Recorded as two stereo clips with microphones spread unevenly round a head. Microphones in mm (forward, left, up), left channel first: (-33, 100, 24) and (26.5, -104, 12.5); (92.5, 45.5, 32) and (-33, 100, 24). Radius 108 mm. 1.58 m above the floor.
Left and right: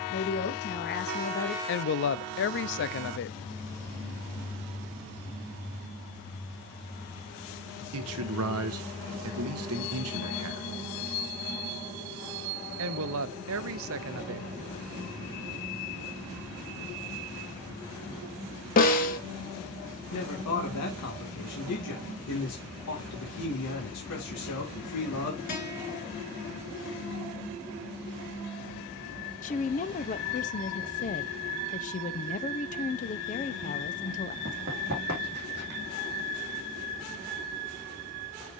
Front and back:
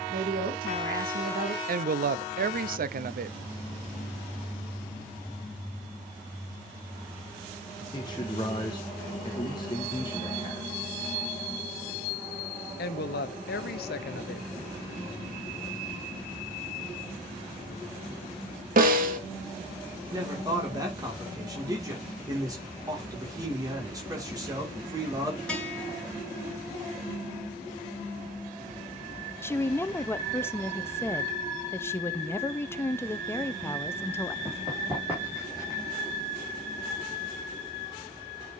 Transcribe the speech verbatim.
Maybe Oaktown will ask me about it. And we'll love every second of it. It should rise at least an inch and a half. And we'll love every second of it. Never thought of that complication, did you? In this off to Bohemia and express yourself in free love. She remembered what Percinet had said, that she would never return to the fairy palace until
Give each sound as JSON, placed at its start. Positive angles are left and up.
{"t": 0.1, "sound": "a woman speaking", "azimuth_deg": 150, "distance_m": 1.4}
{"t": 1.7, "sound": "a woman speaking", "azimuth_deg": 145, "distance_m": 0.6}
{"t": 7.9, "sound": "a man speaking", "azimuth_deg": -95, "distance_m": 0.9}
{"t": 12.8, "sound": "a woman speaking", "azimuth_deg": -45, "distance_m": 0.7}
{"t": 18.8, "sound": "a snare drum", "azimuth_deg": 150, "distance_m": 1.4}
{"t": 20.1, "sound": "a man speaking", "azimuth_deg": 90, "distance_m": 2.0}
{"t": 25.5, "sound": "a guitar", "azimuth_deg": 55, "distance_m": 4.0}
{"t": 29.4, "sound": "a woman speaking", "azimuth_deg": 50, "distance_m": 0.7}
{"t": 34.5, "sound": "running footsteps", "azimuth_deg": -130, "distance_m": 4.0}